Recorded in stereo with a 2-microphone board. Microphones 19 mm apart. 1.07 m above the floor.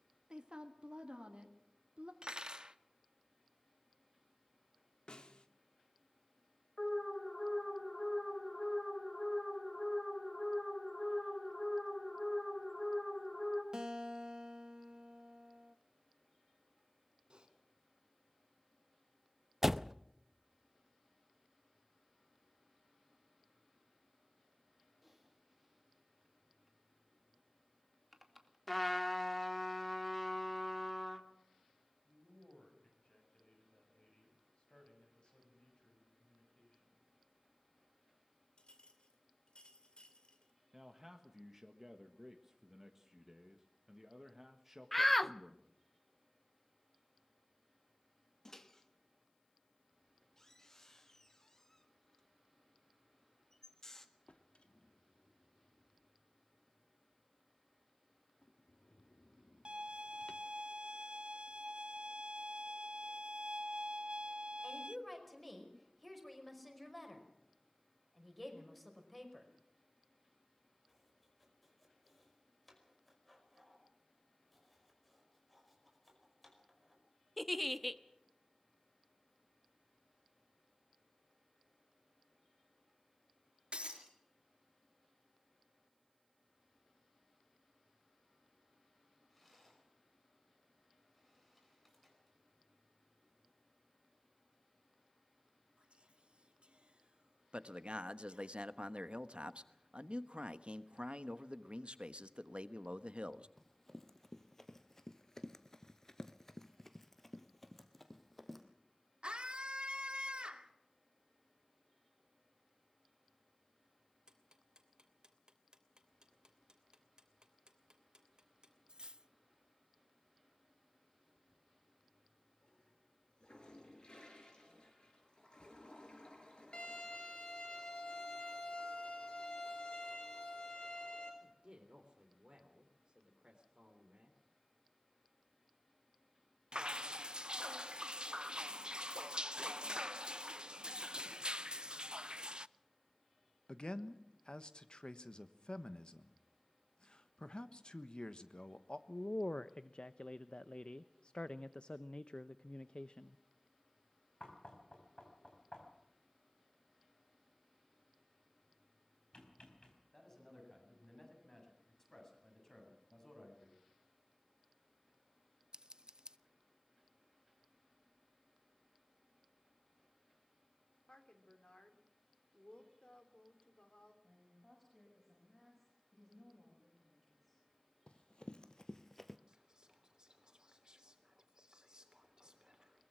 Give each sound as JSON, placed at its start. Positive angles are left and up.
{"t": 0.3, "sound": "a woman speaking", "side_deg": -55, "distance_m": 1.6}
{"t": 2.2, "sound": "cutlery clinking", "side_deg": -45, "distance_m": 0.8}
{"t": 5.1, "sound": "a snare drum", "side_deg": 50, "distance_m": 1.4}
{"t": 6.8, "sound": "an alarm", "side_deg": 40, "distance_m": 4.0}
{"t": 13.7, "sound": "a guitar", "side_deg": -40, "distance_m": 0.6}
{"t": 17.3, "sound": "typing on a keyboard", "side_deg": -55, "distance_m": 2.5}
{"t": 19.6, "sound": "a door slam", "side_deg": -20, "distance_m": 0.6}
{"t": 25.0, "sound": "typing on a keyboard", "side_deg": -10, "distance_m": 2.5}
{"t": 28.7, "sound": "a trumpet", "side_deg": 5, "distance_m": 1.9}
{"t": 32.0, "sound": "a man speaking", "side_deg": 60, "distance_m": 7.0}
{"t": 38.6, "sound": "a clink", "side_deg": 60, "distance_m": 2.5}
{"t": 40.7, "sound": "a man speaking", "side_deg": -10, "distance_m": 1.5}
{"t": 44.9, "sound": "a shout", "side_deg": 5, "distance_m": 0.8}
{"t": 48.5, "sound": "a microwave", "side_deg": 25, "distance_m": 1.6}
{"t": 54.3, "sound": "a drawer", "side_deg": 75, "distance_m": 1.2}
{"t": 59.6, "sound": "a violin", "side_deg": -70, "distance_m": 0.6}
{"t": 64.6, "sound": "a woman speaking", "side_deg": 5, "distance_m": 5.5}
{"t": 70.9, "sound": "chopping", "side_deg": 0, "distance_m": 4.5}
{"t": 77.4, "sound": "a giggle", "side_deg": 5, "distance_m": 0.9}
{"t": 83.7, "sound": "breaking glass", "side_deg": -80, "distance_m": 4.0}
{"t": 89.3, "sound": "a rattle", "side_deg": 10, "distance_m": 9.5}
{"t": 95.8, "sound": "whispering", "side_deg": -80, "distance_m": 3.0}
{"t": 97.5, "sound": "a man speaking", "side_deg": -75, "distance_m": 1.2}
{"t": 103.6, "sound": "running footsteps", "side_deg": 15, "distance_m": 2.5}
{"t": 109.2, "sound": "a scream", "side_deg": -60, "distance_m": 2.0}
{"t": 114.3, "sound": "ticking", "side_deg": -45, "distance_m": 3.0}
{"t": 118.9, "sound": "cutlery clinking", "side_deg": -55, "distance_m": 0.6}
{"t": 121.3, "sound": "a toilet flushing", "side_deg": 60, "distance_m": 6.0}
{"t": 126.7, "sound": "a violin", "side_deg": 60, "distance_m": 5.0}
{"t": 131.4, "sound": "a man speaking", "side_deg": -55, "distance_m": 3.0}
{"t": 136.7, "sound": "dripping", "side_deg": -55, "distance_m": 0.5}
{"t": 143.7, "sound": "a man speaking", "side_deg": 60, "distance_m": 1.3}
{"t": 149.1, "sound": "a man speaking", "side_deg": 70, "distance_m": 0.7}
{"t": 154.4, "sound": "knocking", "side_deg": 50, "distance_m": 4.5}
{"t": 160.1, "sound": "a man speaking", "side_deg": 30, "distance_m": 8.5}
{"t": 165.7, "sound": "scissors", "side_deg": -50, "distance_m": 0.5}
{"t": 171.1, "sound": "a woman speaking", "side_deg": 75, "distance_m": 3.5}
{"t": 174.2, "sound": "a woman speaking", "side_deg": 5, "distance_m": 6.5}
{"t": 178.1, "sound": "running footsteps", "side_deg": 60, "distance_m": 2.0}
{"t": 179.5, "sound": "whispering", "side_deg": -40, "distance_m": 3.0}